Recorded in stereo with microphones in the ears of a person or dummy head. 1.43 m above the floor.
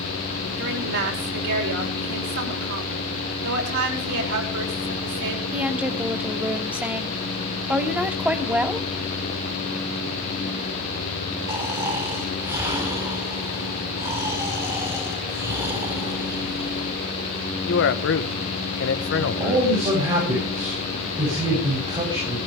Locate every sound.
0.6 s a woman speaking: 80° right, 6.5 m
5.5 s a woman speaking: 5° right (ahead or behind), 2.5 m
11.5 s snoring: 20° right (ahead or behind), 6 m
17.7 s a man speaking: 60° left (ahead or behind), 1.5 m
19.2 s a man speaking: 30° right (ahead or behind), 9 m